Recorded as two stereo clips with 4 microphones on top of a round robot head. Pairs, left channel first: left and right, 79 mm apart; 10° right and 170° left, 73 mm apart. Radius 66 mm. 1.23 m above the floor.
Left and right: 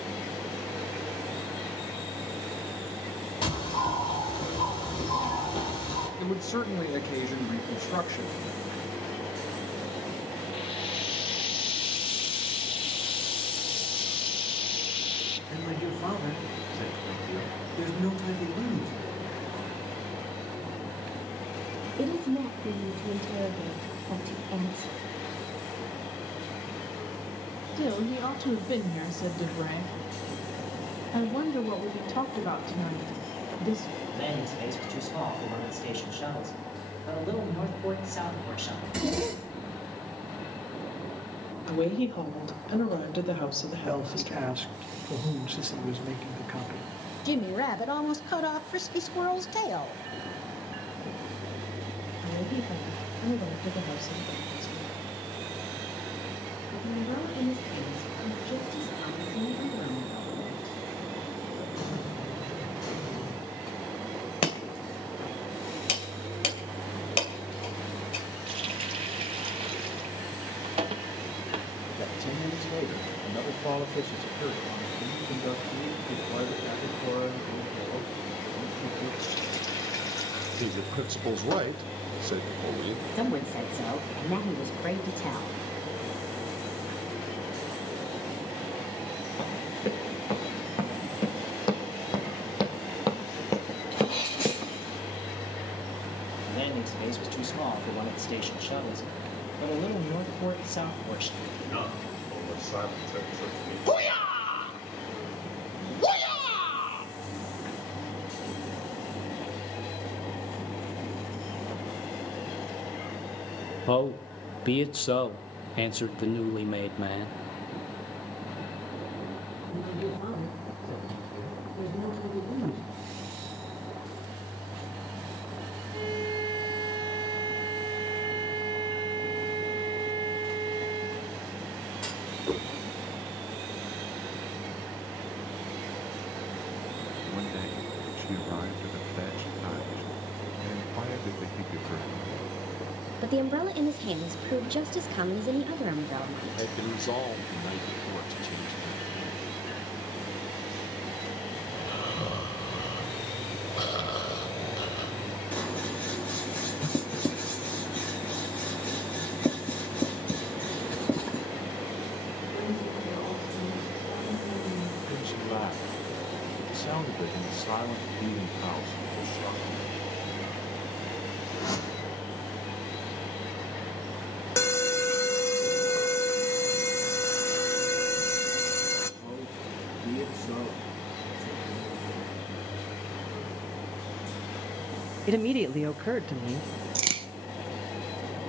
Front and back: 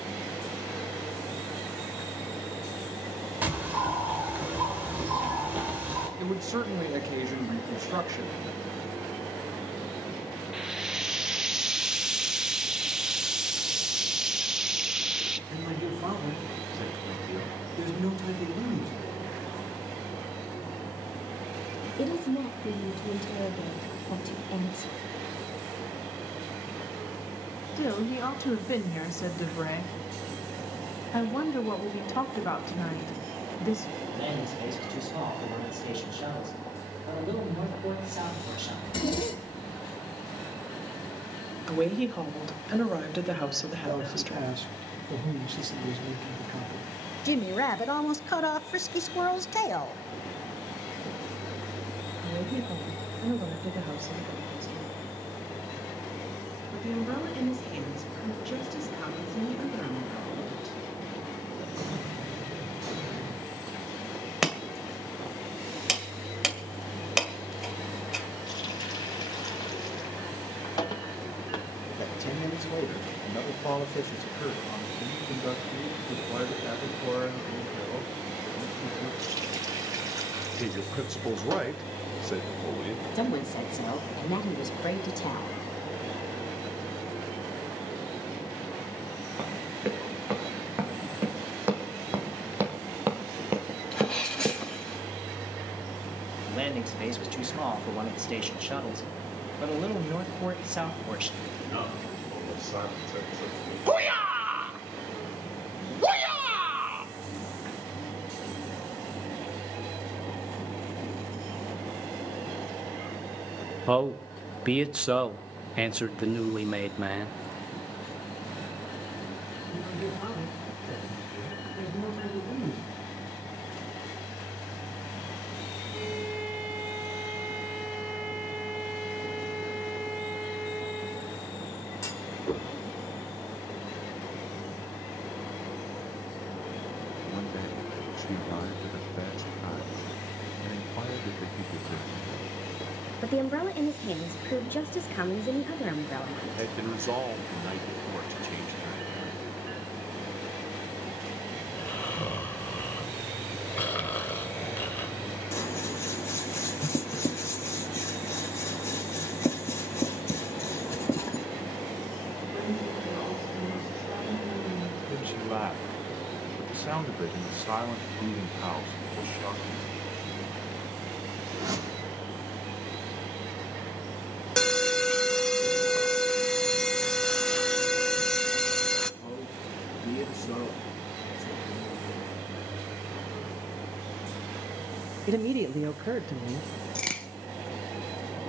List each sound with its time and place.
3.4 s a bird: 105° left, 3.5 m
6.2 s a man speaking: 135° left, 1.4 m
10.5 s frying: 90° left, 0.8 m
15.5 s a man speaking: 135° left, 3 m
22.0 s a woman speaking: 15° right, 2 m
27.8 s a woman speaking: 45° left, 1.5 m
34.1 s a man speaking: 150° left, 8 m
38.8 s a zipper: 5° right, 2 m
41.7 s a woman speaking: 85° left, 1.8 m
43.9 s a man speaking: 165° right, 1.8 m
47.2 s a woman speaking: 40° left, 0.6 m
52.2 s a woman speaking: 115° left, 1.5 m
56.7 s a woman speaking: 85° left, 2.5 m
61.8 s an explosion: 130° left, 7.5 m
64.4 s chopping: 85° left, 2 m
68.5 s a running tap: 60° right, 0.7 m
72.0 s a man speaking: 35° left, 1.8 m
75.0 s a man speaking: 90° left, 2.0 m
79.2 s a running tap: 135° left, 1.6 m
80.6 s a man speaking: 105° right, 0.9 m
83.2 s a woman speaking: 20° left, 1.7 m
89.4 s running footsteps: 110° left, 5.5 m; by 94.7 s 120° right, 1.2 m
93.9 s a sneeze: 70° left, 7 m
96.5 s a man speaking: 95° left, 1.5 m
101.4 s a man speaking: 135° left, 5.5 m
103.9 s a shout: 105° left, 1.4 m
107.2 s a whoosh: 65° left, 7.5 m
113.9 s a man speaking: 95° left, 0.7 m
119.7 s a man speaking: 80° left, 4 m
125.9 s a violin: 110° right, 1.9 m
132.0 s a clunk: 10° left, 1.0 m
137.3 s a man speaking: 30° right, 0.9 m
143.2 s a woman speaking: 75° right, 1.1 m
146.5 s a man speaking: 115° left, 1.0 m
151.7 s snoring: 40° left, 1.1 m
155.5 s scissors: 20° left, 0.7 m
162.4 s a woman speaking: 115° left, 4 m
165.1 s a man speaking: 105° left, 1.5 m
171.5 s a whoosh: 135° left, 1.9 m
174.6 s an alarm: 65° left, 0.7 m
179.2 s a man speaking: 30° left, 1.9 m
185.3 s a man speaking: 160° right, 0.6 m
186.9 s a crack: 85° right, 0.7 m